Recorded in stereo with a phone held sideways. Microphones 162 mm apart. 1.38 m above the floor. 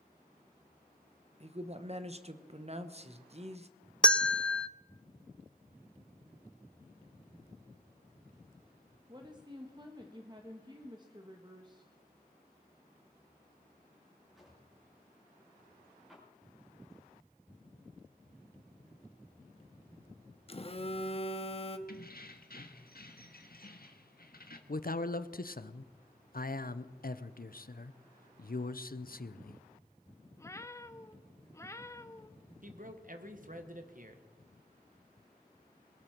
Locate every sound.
1.4 s a man speaking: 40° right (ahead or behind), 1.1 m
4.0 s a bell: 5° left (ahead or behind), 0.5 m
9.1 s a woman speaking: 25° right (ahead or behind), 1.3 m
14.4 s a drawer: centre (ahead or behind), 7 m
20.5 s a phone buzzing: 35° left (ahead or behind), 0.9 m
21.9 s keys jangling: 70° left (ahead or behind), 1.4 m
24.7 s a man speaking: 65° left (ahead or behind), 0.7 m
30.4 s a cat meowing: 15° left (ahead or behind), 0.7 m
32.6 s a man speaking: 55° right (ahead or behind), 1.5 m